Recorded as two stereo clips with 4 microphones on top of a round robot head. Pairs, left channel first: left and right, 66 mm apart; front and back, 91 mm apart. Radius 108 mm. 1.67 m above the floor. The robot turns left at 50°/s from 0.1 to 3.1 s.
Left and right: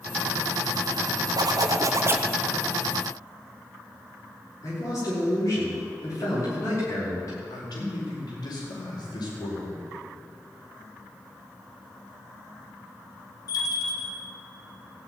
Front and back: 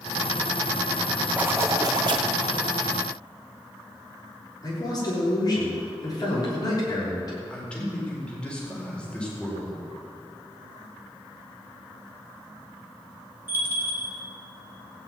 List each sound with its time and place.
1.4 s a zipper: 105° right, 0.8 m; by 2.3 s 150° right, 0.8 m
4.6 s a man speaking: 45° left, 5.5 m
7.5 s a man speaking: 75° left, 4.5 m
13.5 s a bell: 110° left, 2 m